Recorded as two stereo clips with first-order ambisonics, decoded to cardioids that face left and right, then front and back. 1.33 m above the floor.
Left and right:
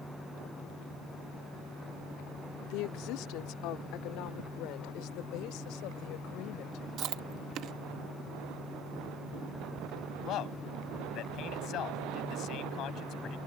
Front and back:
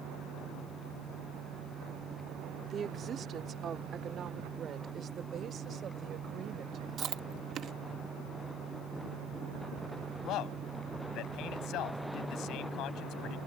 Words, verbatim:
The existence of economic rent is the basis of the agreement. Hello. That pain itself, did the same conscience predict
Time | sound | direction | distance
2.6 | a woman speaking | 115° left | ?
7.0 | chewing | 130° right | ?
10.2 | a man speaking | 40° left | ?